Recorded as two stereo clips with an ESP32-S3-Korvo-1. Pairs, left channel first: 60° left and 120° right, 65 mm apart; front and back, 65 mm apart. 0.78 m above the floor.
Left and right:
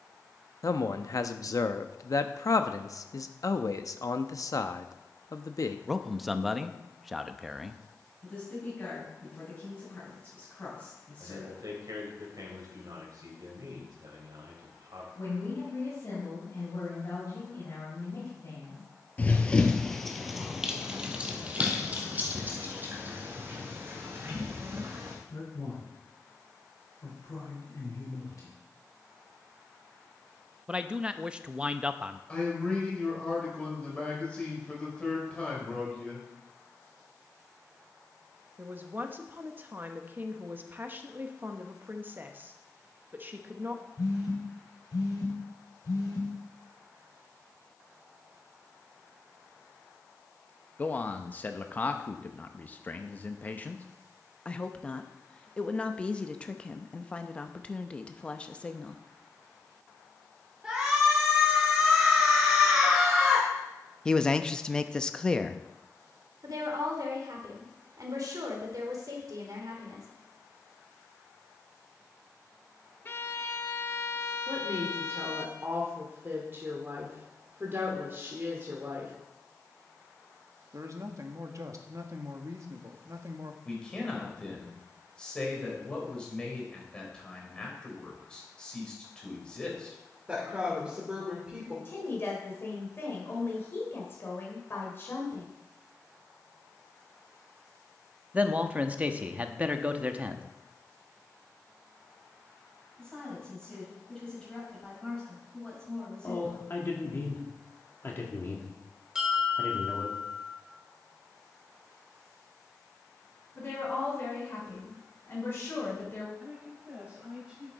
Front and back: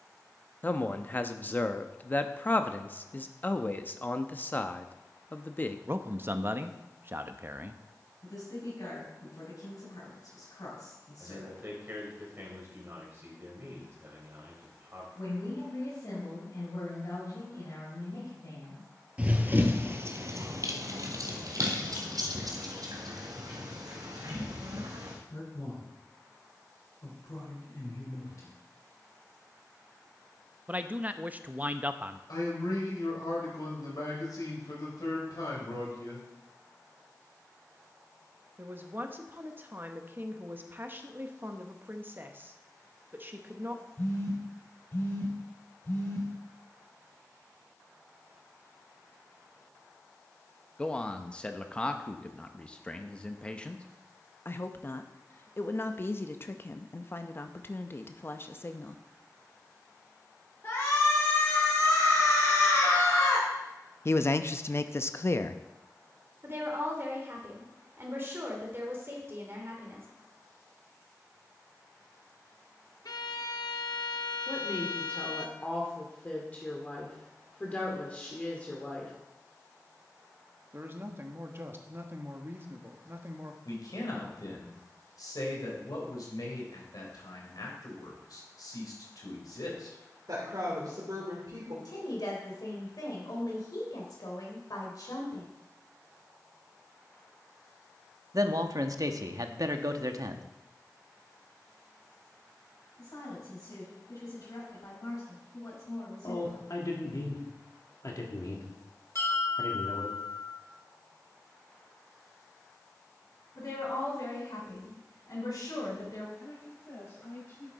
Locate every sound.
0.6 s a man speaking: 55° left, 0.7 m
5.9 s a man speaking: 155° left, 0.7 m
8.2 s a woman speaking: 5° right, 5 m
11.2 s a man speaking: 125° right, 3.5 m
15.2 s a woman speaking: 35° left, 4 m
19.2 s running footsteps: 115° left, 1.1 m; by 25.2 s 170° right, 3.5 m
25.3 s a man speaking: 30° left, 3.5 m
30.7 s a man speaking: 170° right, 0.6 m
32.3 s a man speaking: 10° right, 4.5 m
38.6 s a man speaking: 150° right, 1.0 m
44.0 s a phone buzzing: 55° left, 4 m
50.8 s a man speaking: 50° left, 0.8 m
54.5 s a woman speaking: straight ahead, 0.7 m
60.6 s a shout: 45° right, 2 m
64.0 s a man speaking: 10° right, 0.6 m
66.4 s a woman speaking: 130° right, 3 m
73.0 s a violin: 10° left, 0.9 m
74.5 s a woman speaking: 65° right, 1.7 m
80.7 s a man speaking: 135° right, 1.2 m
83.7 s a man speaking: 15° right, 3.5 m
90.3 s a woman speaking: 170° left, 2.5 m
91.8 s a woman speaking: 10° left, 2.5 m
98.3 s a man speaking: 175° left, 0.9 m
103.0 s a woman speaking: 15° right, 6 m
106.2 s a man speaking: 15° left, 2 m
109.2 s a bell: 40° right, 2.5 m
113.5 s a woman speaking: 5° left, 6 m
116.4 s a woman speaking: 45° right, 5.5 m